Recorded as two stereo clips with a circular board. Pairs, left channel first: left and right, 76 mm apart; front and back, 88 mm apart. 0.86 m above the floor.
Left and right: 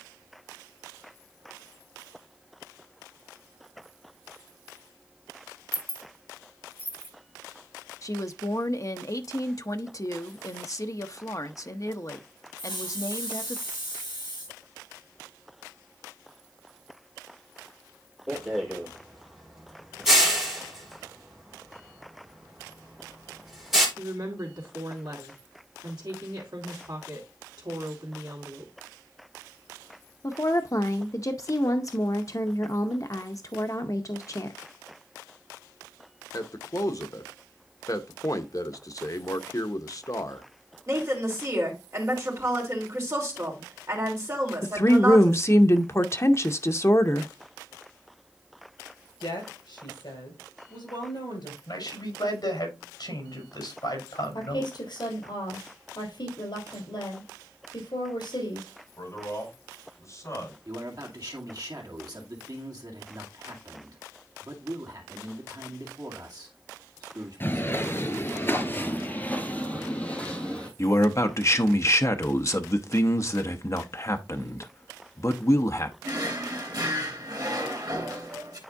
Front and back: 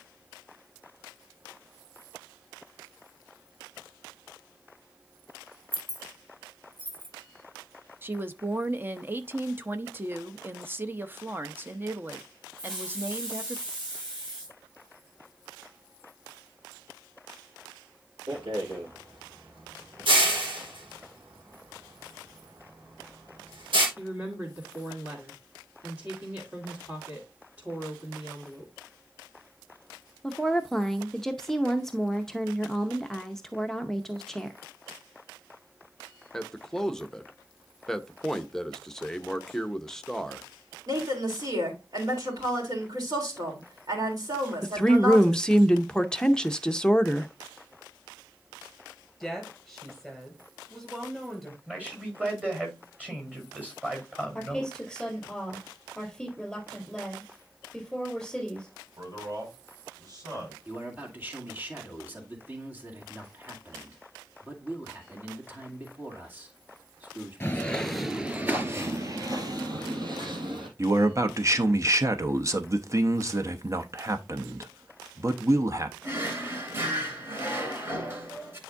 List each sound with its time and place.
5.7 s keys jangling: 160° left, 1.1 m
8.0 s a woman speaking: 120° left, 0.6 m
12.6 s a hiss: 100° left, 6 m
18.3 s a rattle: 175° right, 3 m
24.0 s a woman speaking: 120° right, 2 m
30.2 s a woman speaking: 85° left, 0.6 m
36.3 s a man speaking: 85° left, 0.7 m
40.9 s a woman speaking: 140° right, 3 m
44.6 s a woman speaking: 75° left, 0.6 m
49.2 s a woman speaking: 95° left, 4.5 m
51.7 s a man speaking: 110° left, 5 m
54.4 s a woman speaking: 85° left, 3 m
59.0 s a man speaking: 140° left, 5 m
60.6 s a man speaking: 115° right, 2.0 m
67.4 s footsteps: 50° left, 1.0 m; by 70.7 s 165° left, 2 m
70.8 s a man speaking: 130° left, 0.6 m
76.0 s a drawer: 120° right, 2.5 m